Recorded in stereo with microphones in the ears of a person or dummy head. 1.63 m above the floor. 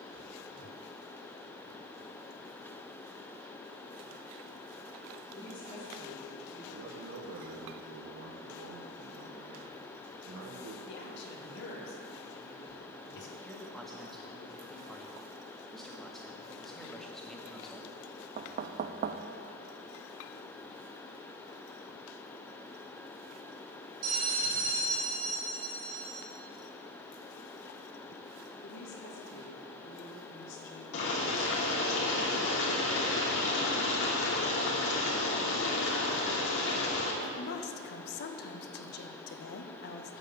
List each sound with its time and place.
5.3 s a woman speaking: 25° left (ahead or behind), 4.5 m; by 6.6 s 40° left (ahead or behind), 3.5 m
6.7 s a man speaking: 65° right (ahead or behind), 1.2 m
10.9 s a man speaking: 65° left (ahead or behind), 2.5 m
13.4 s a man speaking: 5° left (ahead or behind), 1.4 m
18.4 s knocking: 45° right (ahead or behind), 0.5 m
24.0 s a bell: 80° right, 3.5 m
28.6 s a woman speaking: 85° left, 3 m
30.9 s boiling: 70° left (ahead or behind), 2.5 m
37.2 s a woman speaking: 60° left (ahead or behind), 0.9 m